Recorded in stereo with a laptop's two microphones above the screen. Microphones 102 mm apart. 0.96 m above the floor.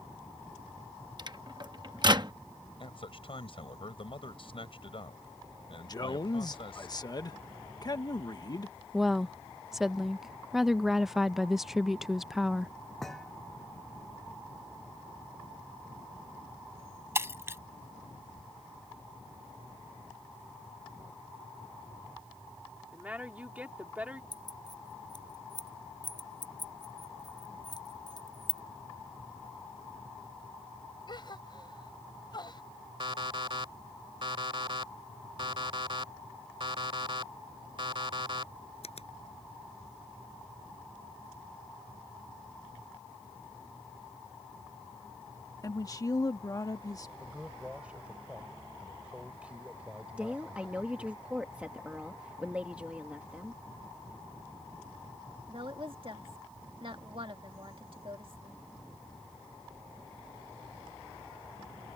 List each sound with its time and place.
1.2 s a microwave: 45° right (ahead or behind)
2.8 s a man speaking: 60° left (ahead or behind)
5.9 s a man speaking: 40° left (ahead or behind)
8.9 s a woman speaking: 5° right (ahead or behind)
13.0 s a thud: centre (ahead or behind)
17.1 s breaking glass: 25° right (ahead or behind)
22.9 s a woman speaking: 15° right (ahead or behind)
24.3 s keys jangling: 40° left (ahead or behind)
31.1 s a gasp: 45° left (ahead or behind)
33.0 s an alarm clock: 50° right (ahead or behind)
38.8 s a finger snap: 75° left (ahead or behind)
45.6 s a woman speaking: 35° left (ahead or behind)
47.2 s a man speaking: 10° right (ahead or behind)
50.2 s a woman speaking: 10° right (ahead or behind)
55.5 s a woman speaking: 55° right (ahead or behind)